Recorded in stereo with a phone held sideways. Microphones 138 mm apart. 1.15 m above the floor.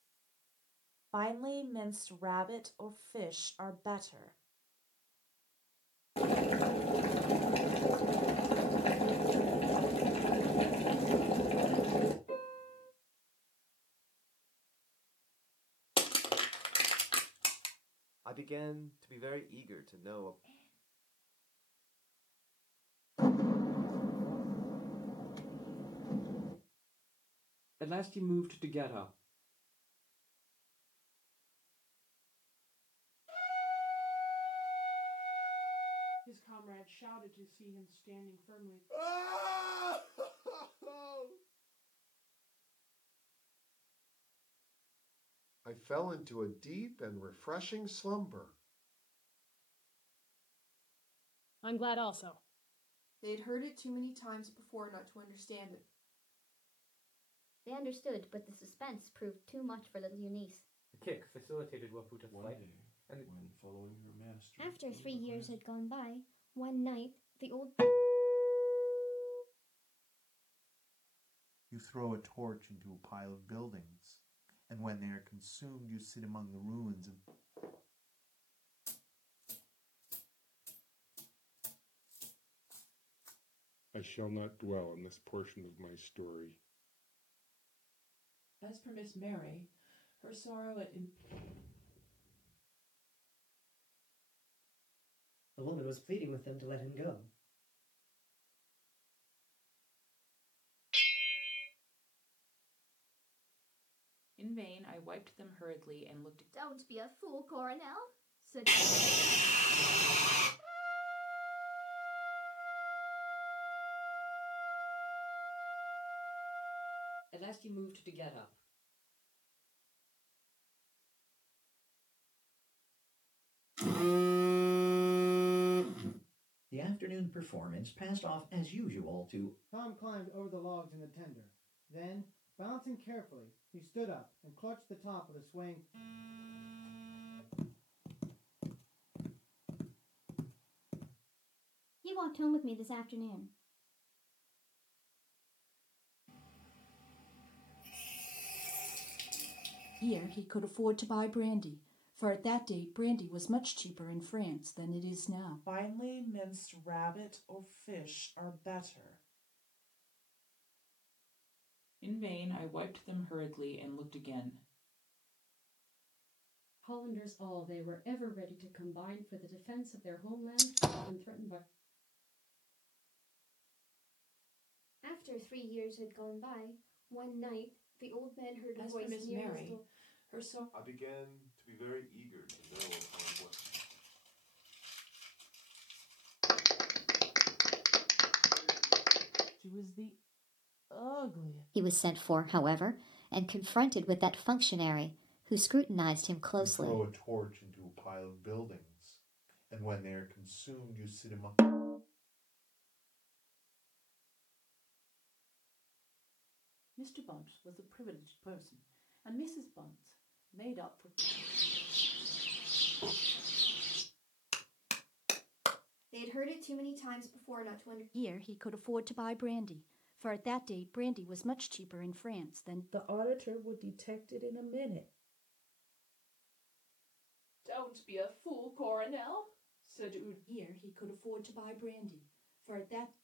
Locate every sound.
1.1 s a woman speaking: 30° right (ahead or behind), 1.1 m
6.2 s boiling: 45° left (ahead or behind), 1.7 m
12.3 s a piano: 70° left (ahead or behind), 5 m
16.0 s crushing: 40° left (ahead or behind), 1.7 m
18.2 s a man speaking: 30° right (ahead or behind), 1.1 m
20.4 s whispering: 60° left (ahead or behind), 0.9 m
23.2 s a door slam: 25° left (ahead or behind), 1.0 m
27.8 s a man speaking: 15° right (ahead or behind), 1.2 m
33.3 s a trumpet: 50° left (ahead or behind), 5 m
36.3 s a woman speaking: 70° left (ahead or behind), 2.5 m
38.9 s crying: 25° left (ahead or behind), 1.5 m
45.6 s a man speaking: 5° left (ahead or behind), 1.8 m
51.6 s a woman speaking: 40° left (ahead or behind), 0.6 m
53.2 s a woman speaking: 30° left (ahead or behind), 2.5 m
57.7 s a woman speaking: 10° left (ahead or behind), 1.9 m
60.9 s a man speaking: 15° left (ahead or behind), 2 m
62.3 s a man speaking: 70° left (ahead or behind), 3 m
64.6 s a woman speaking: 45° left (ahead or behind), 0.9 m
67.8 s a guitar: 15° left (ahead or behind), 1.0 m
71.7 s a man speaking: 20° right (ahead or behind), 1.1 m
77.3 s footsteps: 30° left (ahead or behind), 3 m
78.9 s a dropped coin: 20° left (ahead or behind), 1.8 m
83.9 s a man speaking: 60° left (ahead or behind), 0.8 m
88.6 s a woman speaking: 65° left (ahead or behind), 3 m
91.2 s a whoosh: 75° left (ahead or behind), 1.8 m
95.6 s a man speaking: 75° left (ahead or behind), 2.5 m
100.9 s a bell: 5° right (ahead or behind), 2.5 m
104.4 s a woman speaking: 5° right (ahead or behind), 2 m
106.5 s a woman speaking: 15° right (ahead or behind), 1.5 m
108.7 s a scream: 55° left (ahead or behind), 3.5 m
110.6 s a trumpet: centre (ahead or behind), 0.7 m
117.3 s a man speaking: 65° left (ahead or behind), 3.5 m
123.8 s a phone buzzing: 5° right (ahead or behind), 1.8 m
126.7 s a man speaking: 75° left (ahead or behind), 2.5 m
129.7 s a man speaking: 70° left (ahead or behind), 1.7 m
135.9 s a phone buzzing: 65° left (ahead or behind), 4.5 m
137.5 s tapping: 45° left (ahead or behind), 1.0 m
142.0 s a woman speaking: 40° left (ahead or behind), 2 m
146.3 s a running tap: 75° left (ahead or behind), 1.8 m
150.0 s a woman speaking: 30° left (ahead or behind), 1.4 m
155.7 s a woman speaking: 80° left, 2.5 m
162.0 s a woman speaking: 50° left (ahead or behind), 3 m
166.8 s a woman speaking: 70° left (ahead or behind), 1.8 m
170.6 s a gunshot: centre (ahead or behind), 0.5 m
175.0 s a woman speaking: 85° left, 3 m
178.8 s a woman speaking: 75° left (ahead or behind), 4 m
180.7 s a man speaking: 45° left (ahead or behind), 4.5 m
182.5 s crumpling: 55° left (ahead or behind), 4.5 m
186.4 s a clap: 30° left (ahead or behind), 1.0 m
189.6 s a woman speaking: 25° left (ahead or behind), 0.8 m
191.8 s a woman speaking: 30° right (ahead or behind), 0.6 m
196.6 s a man speaking: 75° left (ahead or behind), 4 m
201.6 s a snare drum: 15° right (ahead or behind), 0.6 m
207.0 s a woman speaking: 20° left (ahead or behind), 3 m
211.2 s a bird: 10° left (ahead or behind), 2.5 m
213.0 s breathing: 20° right (ahead or behind), 0.6 m
214.5 s a clap: 50° left (ahead or behind), 1.4 m
216.1 s a woman speaking: 50° left (ahead or behind), 3.5 m
218.1 s a woman speaking: 10° left (ahead or behind), 0.6 m
222.9 s a woman speaking: 70° right (ahead or behind), 0.7 m
227.7 s a woman speaking: 70° left (ahead or behind), 4 m
230.5 s a woman speaking: 70° left (ahead or behind), 3.5 m